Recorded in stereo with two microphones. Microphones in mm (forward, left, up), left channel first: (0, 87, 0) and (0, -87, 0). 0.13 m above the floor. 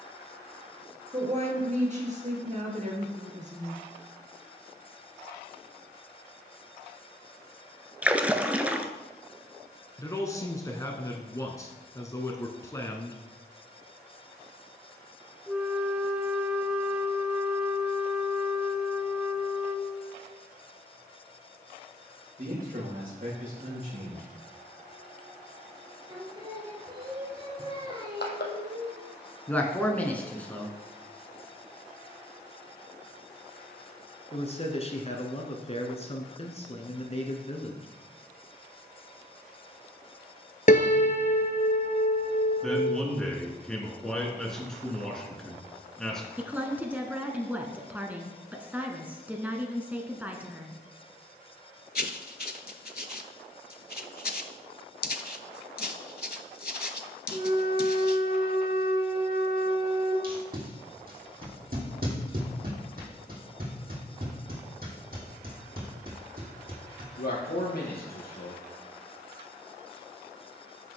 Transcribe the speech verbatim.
But why need she sleep now that everything is new? It all seems to happen at once, as though it were planned. The external aspect is unchanged. You are four minutes too slow. It was said that she had a love affair with some princeling in the native village. Then one day came a quiet message from Washington, asking... He clung to Deborah and wept at parting, but Cyrus did not even say goodbye to her. You are four minutes too slow.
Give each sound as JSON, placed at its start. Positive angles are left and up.
{"t": 1.1, "sound": "a woman speaking", "side_deg": -45, "distance_m": 2.0}
{"t": 8.0, "sound": "a splash", "side_deg": -10, "distance_m": 0.6}
{"t": 10.0, "sound": "a man speaking", "side_deg": 20, "distance_m": 1.1}
{"t": 15.5, "sound": "a flute", "side_deg": -5, "distance_m": 1.1}
{"t": 22.4, "sound": "a man speaking", "side_deg": -50, "distance_m": 4.5}
{"t": 26.1, "sound": "singing", "side_deg": -25, "distance_m": 1.7}
{"t": 27.9, "sound": "crushing", "side_deg": 75, "distance_m": 1.8}
{"t": 29.5, "sound": "a man speaking", "side_deg": 10, "distance_m": 1.2}
{"t": 34.3, "sound": "a man speaking", "side_deg": 35, "distance_m": 1.3}
{"t": 40.7, "sound": "a piano", "side_deg": 50, "distance_m": 0.9}
{"t": 42.6, "sound": "a man speaking", "side_deg": 5, "distance_m": 2.0}
{"t": 46.4, "sound": "a woman speaking", "side_deg": -10, "distance_m": 1.1}
{"t": 52.0, "sound": "writing", "side_deg": 60, "distance_m": 0.6}
{"t": 57.3, "sound": "a flute", "side_deg": -55, "distance_m": 2.0}
{"t": 60.2, "sound": "tape being pulled", "side_deg": -60, "distance_m": 3.0}
{"t": 67.2, "sound": "a man speaking", "side_deg": 60, "distance_m": 3.0}